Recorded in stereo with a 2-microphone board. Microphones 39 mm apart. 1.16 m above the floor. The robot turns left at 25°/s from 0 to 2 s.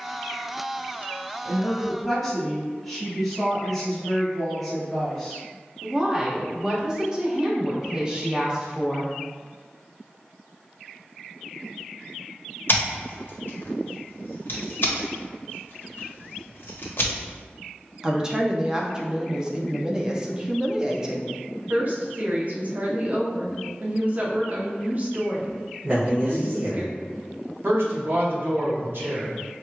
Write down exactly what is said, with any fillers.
In her perplexity, she besought Missus Bergwald's advice. Why? What was it to him that she asked for? A return in the afternoon is ignominious and humiliating. First series was hardly over when he was at work on a new story. Nothing is easier. First, he barred the door with a chair.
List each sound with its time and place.
1.4 s a woman speaking: 15° left (ahead or behind), 1.8 m; by 5.4 s 5° left (ahead or behind), 1.8 m
5.8 s a woman speaking: 20° right (ahead or behind), 1.1 m
12.7 s scissors: 60° left (ahead or behind), 1.0 m
18.0 s a woman speaking: 20° right (ahead or behind), 0.6 m
21.6 s a woman speaking: 40° right (ahead or behind), 0.9 m
25.8 s a man speaking: 35° right (ahead or behind), 1.8 m
27.6 s a man speaking: 65° right (ahead or behind), 1.2 m